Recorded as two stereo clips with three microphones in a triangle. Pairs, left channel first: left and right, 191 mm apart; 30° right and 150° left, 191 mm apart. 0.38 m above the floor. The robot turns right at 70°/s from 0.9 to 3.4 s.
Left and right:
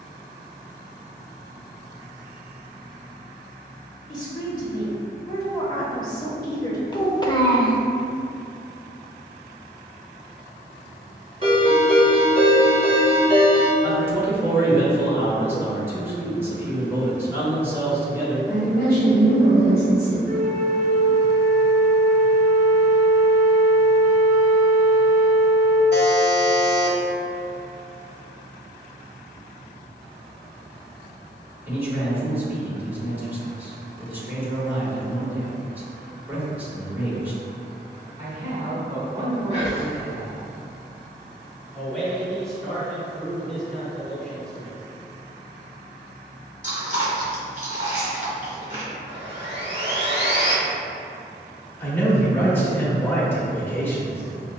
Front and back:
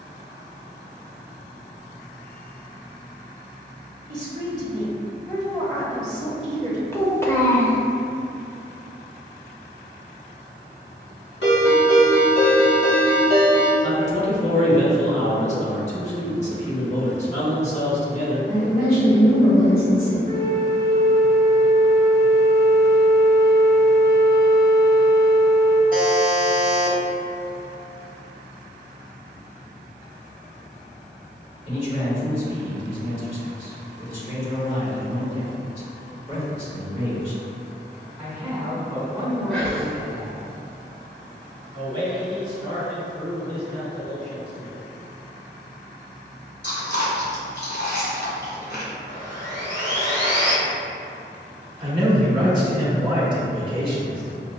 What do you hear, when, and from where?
4.1 s a woman speaking: 30° left, 1.6 m
6.9 s a child speaking: 35° left, 0.6 m
11.4 s a ringtone: 30° right, 1.7 m
13.8 s a man speaking: 20° right, 1.1 m
18.5 s a woman speaking: 20° left, 1.8 m
20.3 s a flute: 100° right, 0.6 m
25.9 s a buzzer: 115° left, 0.5 m
31.6 s a man speaking: 20° right, 1.6 m
38.2 s a man speaking: 140° right, 1.6 m
39.5 s whispering: 115° right, 1.3 m
41.7 s a man speaking: 175° left, 1.4 m
46.6 s chewing: 40° right, 1.4 m
49.1 s sawing: 30° right, 1.2 m
51.8 s a man speaking: 150° left, 1.0 m